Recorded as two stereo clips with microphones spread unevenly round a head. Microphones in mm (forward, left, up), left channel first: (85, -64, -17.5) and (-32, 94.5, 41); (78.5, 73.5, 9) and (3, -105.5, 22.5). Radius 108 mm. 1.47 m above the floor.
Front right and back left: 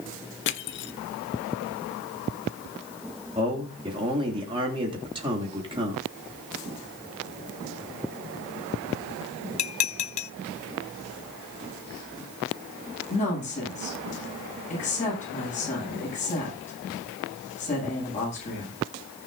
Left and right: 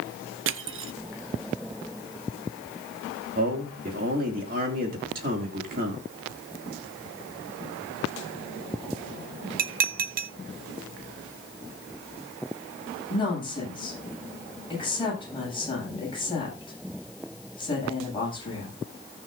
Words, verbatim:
Oh, if only the Army of the Potomac would come. Nonsense. Accept, my son, accept, said Anne of Austria.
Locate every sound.
0.5 s crushing: 90° right, 0.7 m
3.4 s a man speaking: 165° right, 2.5 m
9.6 s dishes clattering: 120° right, 0.8 m
13.1 s a woman speaking: straight ahead, 8.5 m